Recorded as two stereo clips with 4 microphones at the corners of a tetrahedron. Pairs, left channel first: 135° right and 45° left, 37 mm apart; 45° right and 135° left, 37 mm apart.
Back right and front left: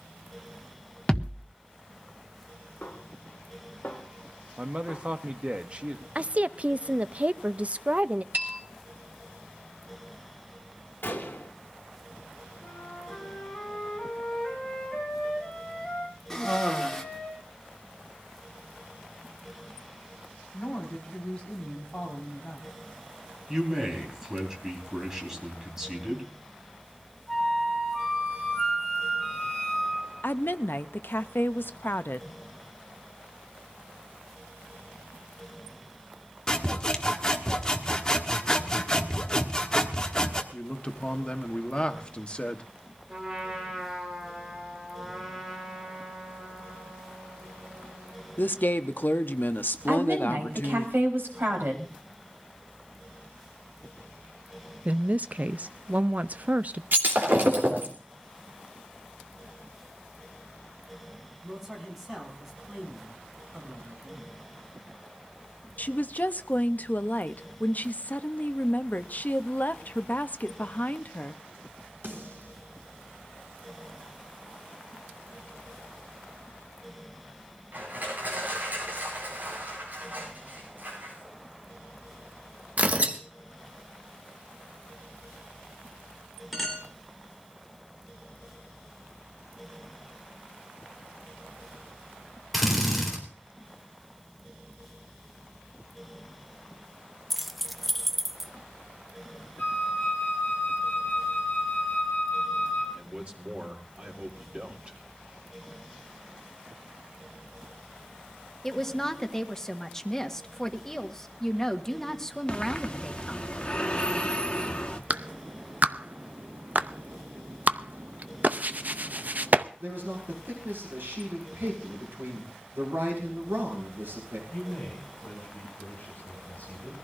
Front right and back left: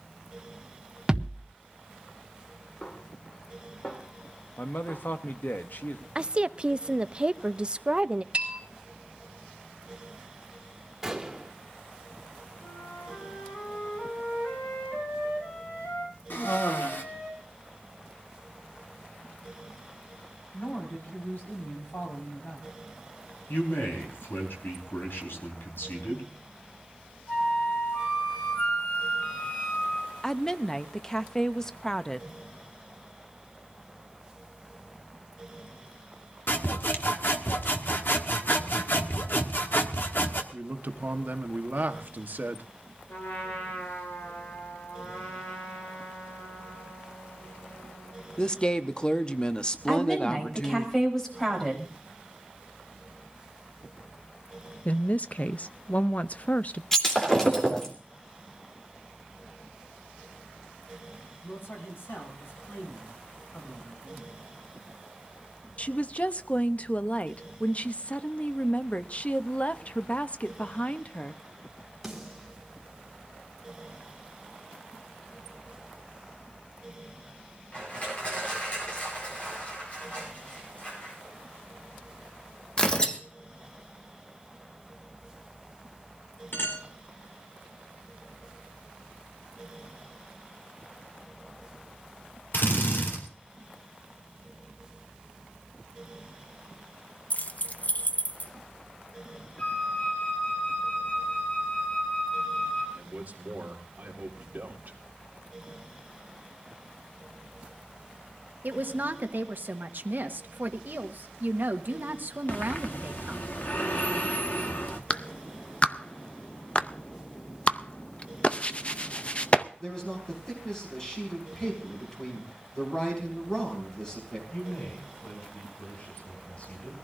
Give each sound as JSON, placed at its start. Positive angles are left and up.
{"t": 1.1, "sound": "a thud", "azimuth_deg": -175, "distance_m": 1.3}
{"t": 2.8, "sound": "a snare drum", "azimuth_deg": -95, "distance_m": 2.0}
{"t": 4.6, "sound": "a man speaking", "azimuth_deg": -15, "distance_m": 0.9}
{"t": 6.2, "sound": "a woman speaking", "azimuth_deg": 80, "distance_m": 0.5}
{"t": 8.3, "sound": "a bell", "azimuth_deg": 75, "distance_m": 3.5}
{"t": 11.0, "sound": "a gunshot", "azimuth_deg": -145, "distance_m": 1.8}
{"t": 12.6, "sound": "a flute", "azimuth_deg": -60, "distance_m": 5.0}
{"t": 16.3, "sound": "a cough", "azimuth_deg": -60, "distance_m": 2.5}
{"t": 20.5, "sound": "a woman speaking", "azimuth_deg": -75, "distance_m": 4.5}
{"t": 23.5, "sound": "a man speaking", "azimuth_deg": -30, "distance_m": 4.0}
{"t": 27.3, "sound": "a flute", "azimuth_deg": -50, "distance_m": 9.5}
{"t": 30.2, "sound": "a woman speaking", "azimuth_deg": -120, "distance_m": 0.6}
{"t": 36.5, "sound": "sawing", "azimuth_deg": -65, "distance_m": 1.3}
{"t": 40.5, "sound": "a man speaking", "azimuth_deg": 165, "distance_m": 1.2}
{"t": 43.1, "sound": "a trumpet", "azimuth_deg": -30, "distance_m": 3.5}
{"t": 48.4, "sound": "a woman speaking", "azimuth_deg": -110, "distance_m": 0.8}
{"t": 49.9, "sound": "a woman speaking", "azimuth_deg": 35, "distance_m": 4.0}
{"t": 54.9, "sound": "a woman speaking", "azimuth_deg": 0, "distance_m": 0.5}
{"t": 56.9, "sound": "breaking glass", "azimuth_deg": 30, "distance_m": 3.0}
{"t": 61.4, "sound": "a man speaking", "azimuth_deg": -40, "distance_m": 5.5}
{"t": 65.8, "sound": "a woman speaking", "azimuth_deg": -95, "distance_m": 0.7}
{"t": 72.0, "sound": "a snare drum", "azimuth_deg": 45, "distance_m": 4.5}
{"t": 77.7, "sound": "crushing", "azimuth_deg": 5, "distance_m": 8.0}
{"t": 82.8, "sound": "tearing paper", "azimuth_deg": 15, "distance_m": 1.4}
{"t": 86.5, "sound": "a clink", "azimuth_deg": -45, "distance_m": 4.0}
{"t": 92.5, "sound": "a drill", "azimuth_deg": -45, "distance_m": 4.0}
{"t": 97.3, "sound": "keys jangling", "azimuth_deg": -45, "distance_m": 0.6}
{"t": 99.6, "sound": "a flute", "azimuth_deg": -95, "distance_m": 8.5}
{"t": 102.9, "sound": "a man speaking", "azimuth_deg": 95, "distance_m": 3.0}
{"t": 108.6, "sound": "a woman speaking", "azimuth_deg": 150, "distance_m": 1.2}
{"t": 112.5, "sound": "breathing", "azimuth_deg": -75, "distance_m": 1.5}
{"t": 115.1, "sound": "a clap", "azimuth_deg": 10, "distance_m": 0.6}
{"t": 119.8, "sound": "a man speaking", "azimuth_deg": 25, "distance_m": 5.5}
{"t": 124.5, "sound": "a man speaking", "azimuth_deg": -95, "distance_m": 7.0}